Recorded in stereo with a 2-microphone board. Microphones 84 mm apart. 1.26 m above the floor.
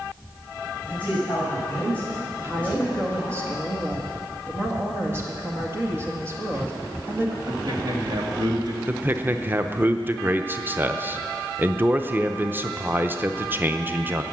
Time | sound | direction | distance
0.8 | a man speaking | 20° left (ahead or behind) | 5.5 m
2.4 | a woman speaking | 30° right (ahead or behind) | 2.0 m
7.5 | a man speaking | 60° right (ahead or behind) | 2.5 m
8.9 | a man speaking | 25° right (ahead or behind) | 0.6 m